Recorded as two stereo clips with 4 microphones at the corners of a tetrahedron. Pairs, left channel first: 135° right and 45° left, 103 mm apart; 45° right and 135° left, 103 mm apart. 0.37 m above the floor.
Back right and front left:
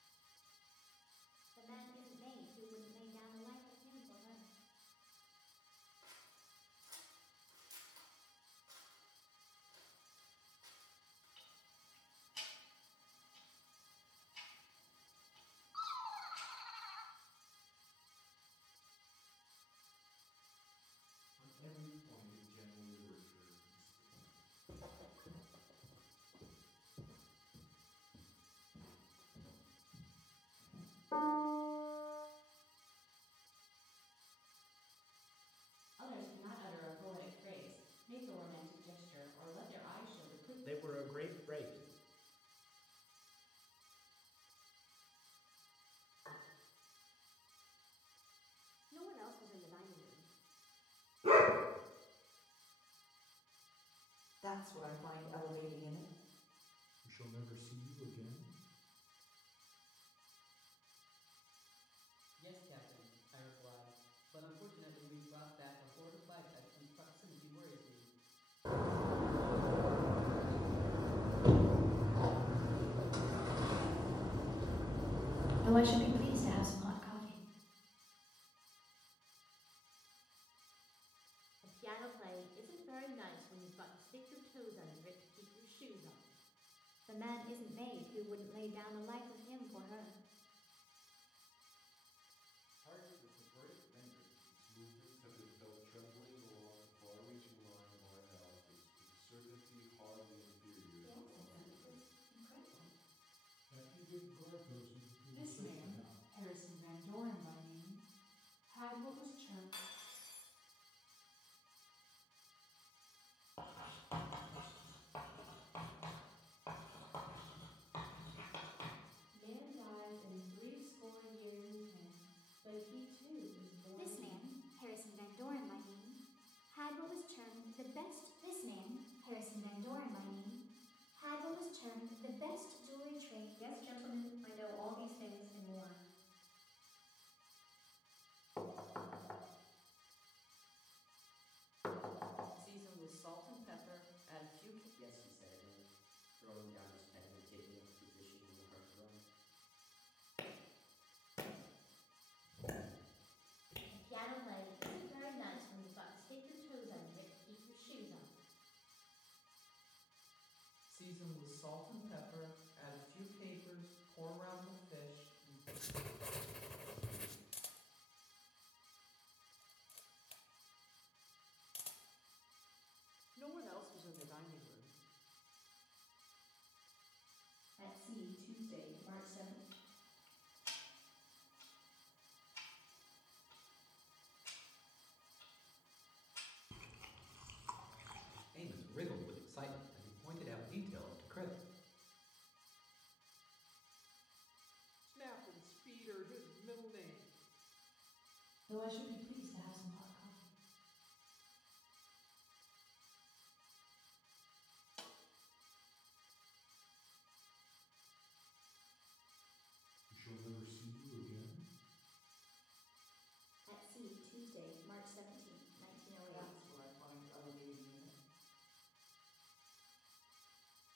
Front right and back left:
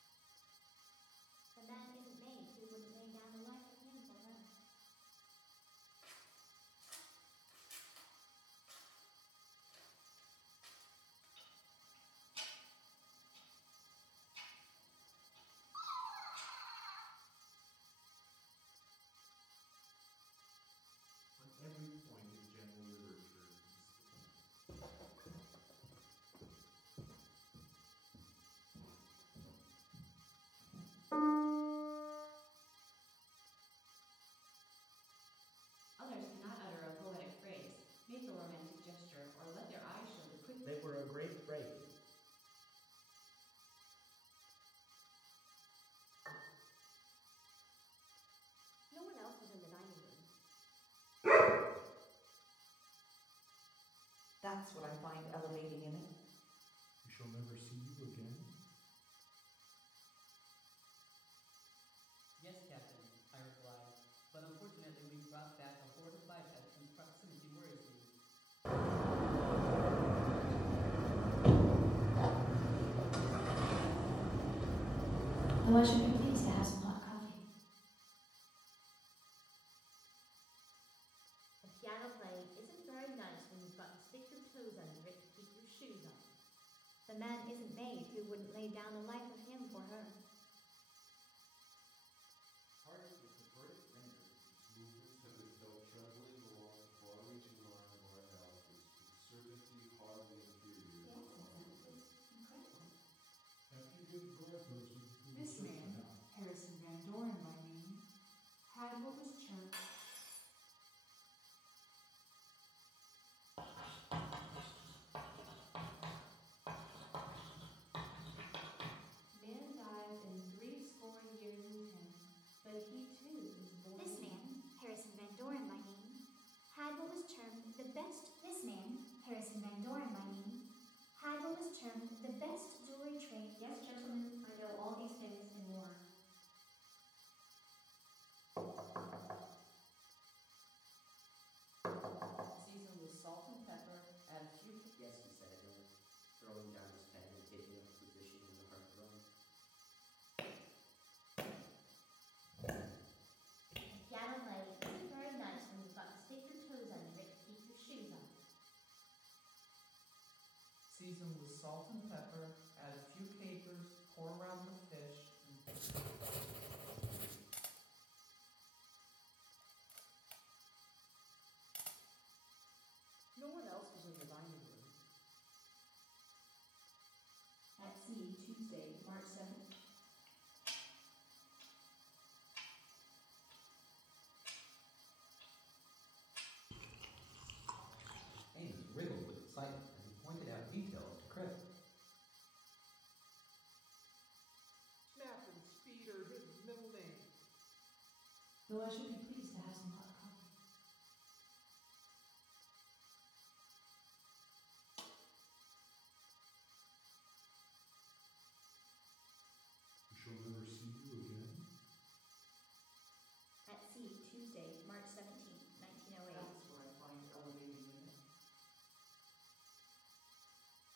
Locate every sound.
1.6 s a woman speaking: 95° right, 1.3 m; by 4.5 s 110° left, 3 m
6.0 s scissors: 55° left, 1.5 m
11.4 s ticking: 135° left, 3 m
15.7 s laughter: 125° left, 1.0 m
21.4 s a man speaking: 160° right, 2.5 m
24.1 s footsteps: 10° right, 1.9 m; by 30.9 s 145° left, 3 m
31.1 s a piano: 105° right, 1.3 m
36.0 s a woman speaking: 50° left, 3.5 m
40.6 s a man speaking: 140° left, 1.0 m
46.2 s a piano: 165° right, 1.4 m
48.9 s a woman speaking: 15° left, 0.8 m
51.2 s a dog barking: 50° left, 2.5 m
54.4 s a woman speaking: 110° right, 1.2 m
57.0 s a man speaking: 15° left, 1.2 m
62.4 s a man speaking: 15° left, 1.7 m
68.7 s a door slam: 55° left, 1.1 m
75.6 s a woman speaking: 25° right, 2 m
81.6 s a woman speaking: 10° right, 0.9 m
87.1 s a woman speaking: 15° left, 0.8 m
92.8 s a man speaking: 170° left, 2 m
94.5 s a man speaking: 145° left, 3 m
101.0 s a woman speaking: 155° left, 1.9 m
103.7 s a man speaking: 70° left, 3.5 m
105.3 s a woman speaking: 20° left, 2.5 m
109.7 s cutlery clinking: straight behind, 2 m
113.6 s writing: 160° left, 1.8 m
119.3 s a woman speaking: 55° left, 2.5 m
124.0 s a woman speaking: 160° right, 0.9 m
128.4 s a woman speaking: 80° left, 1.7 m
133.6 s a woman speaking: 155° left, 2.5 m
138.6 s knocking: 155° left, 0.6 m
142.6 s a woman speaking: 130° left, 1.5 m
145.0 s a man speaking: 50° left, 4 m
150.4 s a clap: 115° right, 1.0 m
153.9 s a woman speaking: 175° right, 2.5 m
160.9 s a woman speaking: straight behind, 1.8 m
165.7 s writing: 140° left, 0.6 m
167.5 s a camera shutter: 120° right, 0.5 m
173.4 s a woman speaking: 125° left, 1.0 m
177.8 s a woman speaking: 110° left, 2.5 m
179.7 s ticking: 95° right, 1.4 m
186.7 s chewing: 110° left, 0.5 m
188.5 s a man speaking: 40° right, 1.4 m
195.1 s a woman speaking: 125° left, 0.8 m
198.7 s a woman speaking: 90° left, 2.5 m
205.0 s a snare drum: 55° right, 0.7 m
210.1 s a man speaking: 170° right, 3.5 m
213.7 s a woman speaking: 30° left, 1.2 m
216.3 s a woman speaking: 160° right, 3 m